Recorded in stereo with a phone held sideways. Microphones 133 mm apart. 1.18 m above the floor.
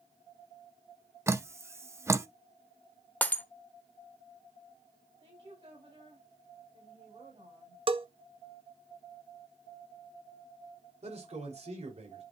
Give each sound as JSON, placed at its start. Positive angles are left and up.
{"t": 1.3, "sound": "dripping", "side_deg": -20, "distance_m": 0.6}
{"t": 3.2, "sound": "breaking glass", "side_deg": 15, "distance_m": 0.9}
{"t": 5.2, "sound": "a woman speaking", "side_deg": -45, "distance_m": 6.5}
{"t": 7.9, "sound": "a bell", "side_deg": -45, "distance_m": 0.7}
{"t": 11.0, "sound": "a man speaking", "side_deg": -55, "distance_m": 4.0}